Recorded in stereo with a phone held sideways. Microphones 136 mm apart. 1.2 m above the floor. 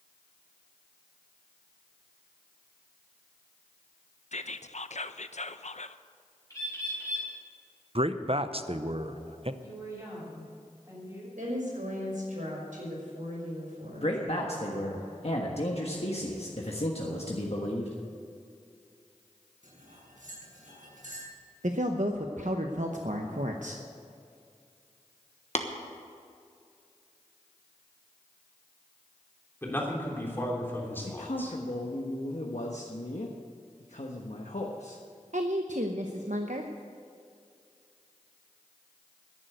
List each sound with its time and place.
4.3 s whispering: 65° left (ahead or behind), 0.6 m
6.5 s a bird: 25° left (ahead or behind), 4.5 m
8.0 s a man speaking: 50° right (ahead or behind), 0.7 m
9.6 s a woman speaking: 25° right (ahead or behind), 6.5 m
11.4 s a woman speaking: 85° right, 5.5 m
14.0 s a man speaking: 55° left (ahead or behind), 1.4 m
19.6 s cutlery clinking: 85° right, 6 m
21.6 s a man speaking: 75° right (ahead or behind), 0.8 m
25.6 s tapping: 60° left (ahead or behind), 1.2 m
29.6 s a man speaking: 15° left (ahead or behind), 3 m
31.0 s a man speaking: 60° left (ahead or behind), 1.3 m
35.3 s a woman speaking: 70° right (ahead or behind), 0.8 m